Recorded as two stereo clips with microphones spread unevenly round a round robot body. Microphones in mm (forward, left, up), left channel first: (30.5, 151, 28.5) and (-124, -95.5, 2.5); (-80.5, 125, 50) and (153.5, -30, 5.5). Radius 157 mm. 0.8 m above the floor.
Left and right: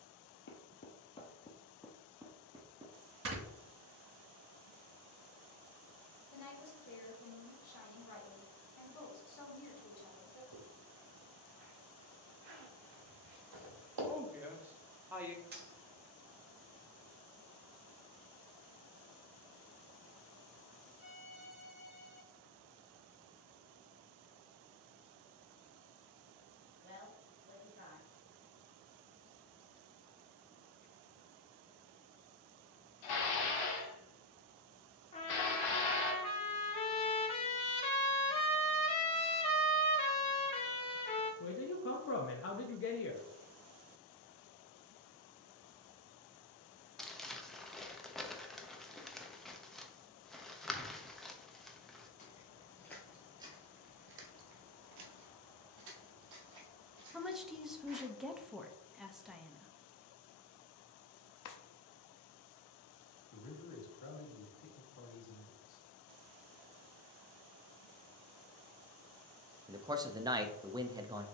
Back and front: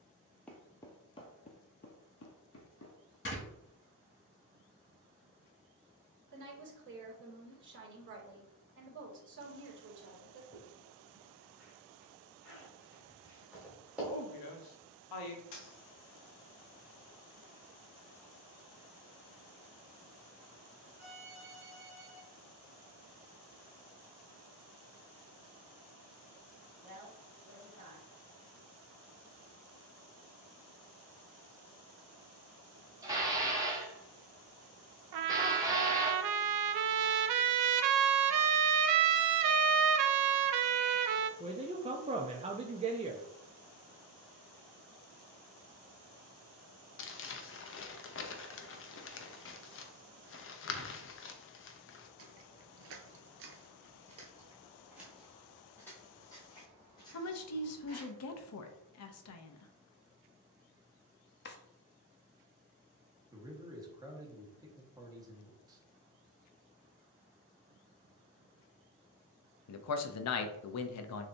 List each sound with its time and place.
0.5 s footsteps: 75° left, 1.0 m; by 3.1 s 170° left, 1.3 m
3.2 s snoring: 160° right, 2 m
6.3 s a woman speaking: 10° left, 2.5 m
10.5 s a zipper: 125° right, 1.5 m
14.0 s a woman speaking: 155° left, 1.1 m
15.5 s a dropped coin: straight behind, 1.2 m
21.0 s a violin: 20° left, 2 m
26.8 s a woman speaking: 80° right, 1.1 m
33.0 s dishes clattering: 45° left, 1.6 m
35.1 s a trumpet: 15° right, 0.5 m
41.4 s a man speaking: 20° left, 0.6 m
47.0 s crumpling: 155° left, 0.6 m
52.2 s footsteps: 5° left, 1.1 m; by 58.1 s 145° right, 2.5 m
57.1 s a woman speaking: 155° left, 0.7 m
61.5 s a drawer: 90° left, 0.7 m
63.3 s a man speaking: 35° left, 1.4 m
69.7 s a man speaking: 170° left, 0.5 m